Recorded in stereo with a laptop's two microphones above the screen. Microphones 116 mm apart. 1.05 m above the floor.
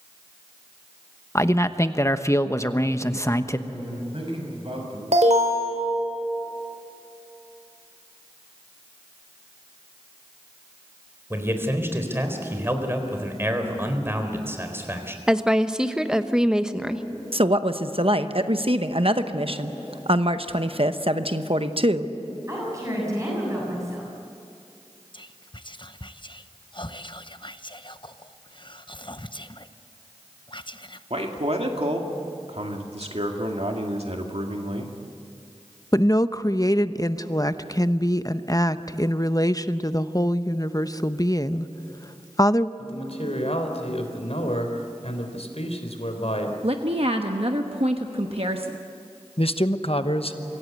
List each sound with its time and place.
1.4 s a man speaking: 25° left (ahead or behind), 1.1 m
3.7 s a man speaking: 55° right (ahead or behind), 5.5 m
5.1 s an alarm: 85° right, 3.5 m
11.3 s a man speaking: 20° right (ahead or behind), 4 m
15.3 s a woman speaking: 5° right (ahead or behind), 1.2 m
17.3 s a woman speaking: 50° right (ahead or behind), 0.9 m
22.5 s a woman speaking: 25° right (ahead or behind), 7 m
25.1 s whispering: 45° left (ahead or behind), 0.8 m
31.1 s a man speaking: 60° right (ahead or behind), 2.5 m
35.9 s a woman speaking: 30° left (ahead or behind), 0.8 m
42.8 s a man speaking: 65° left (ahead or behind), 3.5 m
46.6 s a woman speaking: 55° right (ahead or behind), 1.0 m
49.4 s a man speaking: 55° left (ahead or behind), 1.0 m